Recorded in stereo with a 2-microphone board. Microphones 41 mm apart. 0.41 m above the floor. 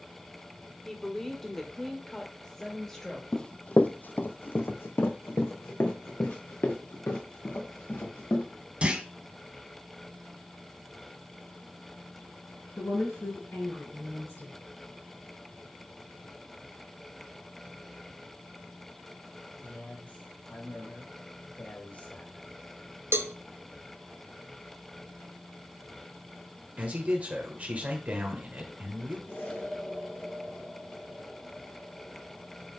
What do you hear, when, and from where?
0.8 s a woman speaking: 10° left (ahead or behind), 1.0 m
3.3 s running footsteps: 15° left (ahead or behind), 0.5 m; by 8.5 s 80° left, 3 m
8.8 s a clunk: 25° right (ahead or behind), 1.0 m
12.8 s a woman speaking: 75° left (ahead or behind), 5 m
19.6 s a man speaking: 50° left (ahead or behind), 2 m
23.1 s a cowbell: 75° right (ahead or behind), 0.5 m
26.8 s a man speaking: 30° right (ahead or behind), 1.5 m
29.3 s an explosion: 70° left (ahead or behind), 3.5 m